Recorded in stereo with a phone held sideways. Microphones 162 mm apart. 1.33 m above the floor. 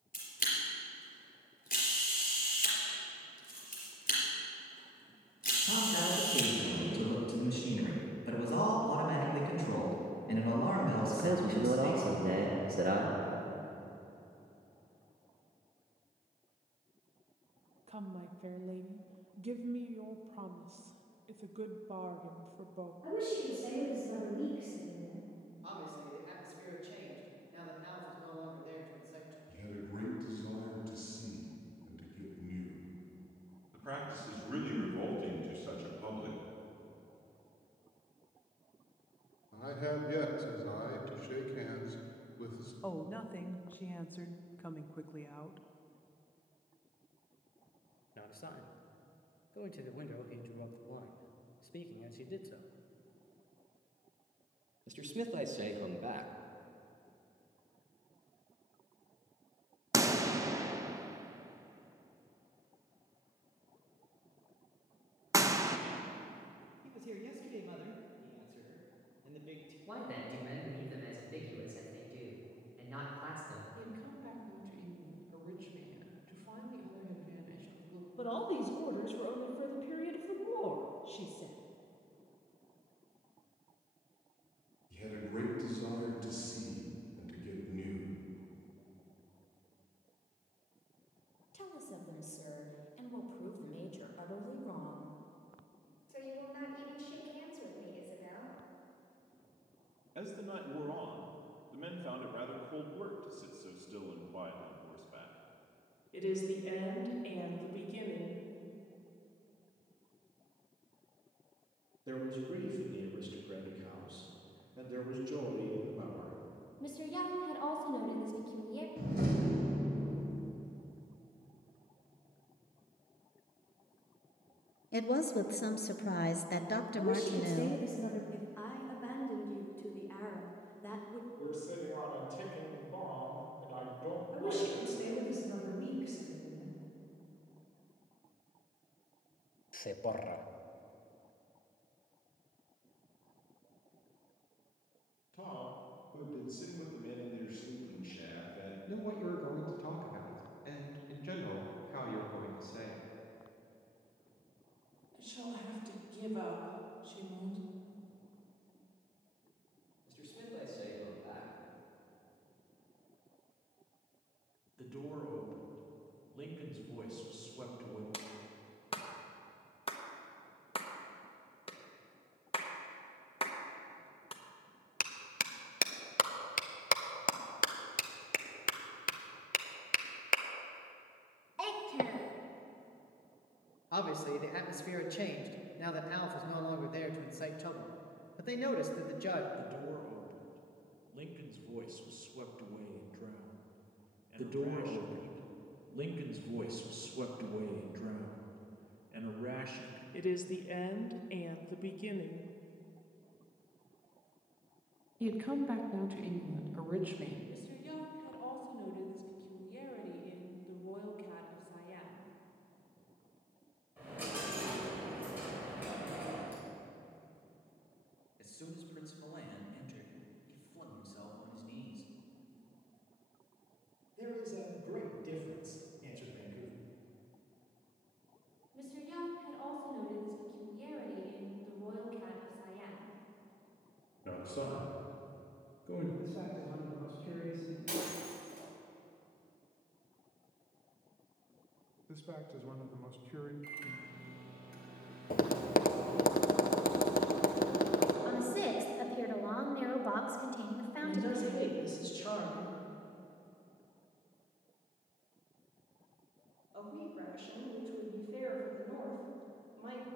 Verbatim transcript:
Tom dialed occasionally to look to the machinery, but it was all automatically controlled, and an alarm bell sounded in his face. Someday, said I. Come, my fair lady, give me your promise. It's a good bargain for both. I wish you could stay with us another week, Sabrina. Obviously, the atmosphere had changed now that Alf was no longer there to protect you. He had a great desire to see and to get new. The practice is really revolting to such a public. I have yet, says I, to shake hands with... Oh, nothing, she answered, coming quickly out. Not a sign. Going to the window, he drew up the blind, speaking as he did so. Mister Smith, I say, hung back. He was here yesterday, Mother, he answered her, and the big... T Why then do men leave them as ambiguous as they do, and not class them? He had come back one evening, a rich man, to find the other had vanished. But all these orders were only for the period of the war, she said. He had a great desire to see and to get new. Tell us of them, sir, and we'll prove the Major utterly wrong. So you will not even shake hands with me, Isabel? As the night wore on, the men found it rather cold work to sit so still and quiet on horseback. It is the end and the beginning. There was grief in the aristocratic house, and there was joy in the bower. Mister Young had also noted this peculiar... It was with some surprise that Doctor Martineau... If I abandoned you to the Arab, that would... We're sitting on a ticking bomb, and I don't... I wish you could stay with us another week, Se porra. Tom, who had been sitting with the men in their sleeping shack, and knew what you were going to talk about, and, in general, how you were going to say. I shall have to give up, she moaned. Mister Smith, I say, go back. The door opened. Lincoln's voice was swept away. Obviously, the atmosphere had changed now that Alf was no longer there to incite trouble. But they noticed that the judge... The door opened. Lincoln's voice was swept away and drowned. And the door opened. Lincoln's voice was swept away and drowned. And a rash... It is the end and the beginning. He had come back now to England, a rich man. Mister Young had also noted this peculiarity in the royal cat of Siam. As soon as Prince Milan entered, he flung himself on his knees. There is a great difference, answered Vancouver. Mister Young had also noted this peculiarity in the royal cat of Siam. Not so. Going to this fact is one of the most curious. This fact is one of the most curious. On the sixth appeared a long, narrow box containing a fountain. He does hate Missus Charming. A wheat ration, which would be fair for the North, might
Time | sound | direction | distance
0.1 | a camera shutter | 60° left (ahead or behind) | 4 m
5.7 | a man speaking | 80° left | 2.5 m
11.0 | a man speaking | 70° right (ahead or behind) | 1.1 m
17.9 | a woman speaking | 40° right (ahead or behind) | 0.5 m
23.0 | a woman speaking | 30° right (ahead or behind) | 3.5 m
25.6 | a man speaking | 40° right (ahead or behind) | 3.5 m
29.5 | a man speaking | 65° left (ahead or behind) | 5 m
33.7 | a man speaking | 15° right (ahead or behind) | 3.5 m
39.5 | a man speaking | 75° left (ahead or behind) | 1.7 m
42.8 | a woman speaking | 10° left (ahead or behind) | 0.7 m
48.1 | a man speaking | 70° left (ahead or behind) | 0.8 m
54.9 | a man speaking | 50° right (ahead or behind) | 0.8 m
59.9 | a pop | 20° right (ahead or behind) | 0.6 m
66.8 | a man speaking | 45° right (ahead or behind) | 1.1 m
69.9 | a man speaking | 10° right (ahead or behind) | 3 m
73.8 | a woman speaking | 65° right (ahead or behind) | 2.5 m
78.2 | a woman speaking | 40° left (ahead or behind) | 0.9 m
84.9 | a man speaking | 60° left (ahead or behind) | 4.5 m
91.5 | a woman speaking | 45° left (ahead or behind) | 1.6 m
96.1 | a woman speaking | 60° left (ahead or behind) | 4.5 m
100.2 | a man speaking | 45° right (ahead or behind) | 1.1 m
106.1 | a woman speaking | 45° left (ahead or behind) | 2.5 m
112.1 | a man speaking | 25° right (ahead or behind) | 2.5 m
116.8 | a woman speaking | 25° left (ahead or behind) | 2 m
119.0 | a door slam | 65° right (ahead or behind) | 3 m
124.9 | a woman speaking | 85° left | 0.7 m
127.0 | a woman speaking | 65° left (ahead or behind) | 1.1 m
128.3 | a woman speaking | 15° left (ahead or behind) | 2.0 m
131.4 | a man speaking | 50° left (ahead or behind) | 4 m
134.3 | a woman speaking | 45° left (ahead or behind) | 4.5 m
139.7 | a man speaking | 60° left (ahead or behind) | 0.6 m
145.3 | a man speaking | 60° left (ahead or behind) | 1.9 m
148.9 | a man speaking | 70° left (ahead or behind) | 1.3 m
155.1 | a woman speaking | 30° right (ahead or behind) | 2.5 m
160.1 | a man speaking | 35° left (ahead or behind) | 5 m
164.8 | a man speaking | 5° right (ahead or behind) | 3.5 m
168.1 | a clap | 35° left (ahead or behind) | 1.0 m
175.0 | a clap | 60° left (ahead or behind) | 0.5 m
181.6 | a child speaking | 5° right (ahead or behind) | 1.5 m
183.9 | a man speaking | 70° left (ahead or behind) | 1.1 m
189.6 | a man speaking | 60° right (ahead or behind) | 1.2 m
194.4 | a man speaking | 75° right (ahead or behind) | 1.1 m
200.1 | a woman speaking | 55° left (ahead or behind) | 0.7 m
205.2 | a woman speaking | 10° right (ahead or behind) | 1.2 m
207.5 | a woman speaking | 75° left (ahead or behind) | 1.7 m
214.0 | a dropped coin | 10° right (ahead or behind) | 3.5 m
218.4 | a man speaking | 80° left | 2 m
224.2 | a man speaking | 60° right (ahead or behind) | 3 m
228.7 | a woman speaking | centre (ahead or behind) | 4.5 m
234.2 | a man speaking | 85° left | 1.7 m
236.2 | a man speaking | 20° left (ahead or behind) | 2 m
237.9 | breaking glass | 55° right (ahead or behind) | 3.5 m
242.1 | a man speaking | 15° right (ahead or behind) | 0.9 m
243.6 | a microwave | 65° right (ahead or behind) | 2.5 m
245.3 | tapping | 65° left (ahead or behind) | 0.6 m
248.2 | a woman speaking | 10° left (ahead or behind) | 1.7 m
251.0 | a woman speaking | 25° left (ahead or behind) | 2.5 m
256.7 | a woman speaking | 35° right (ahead or behind) | 3.5 m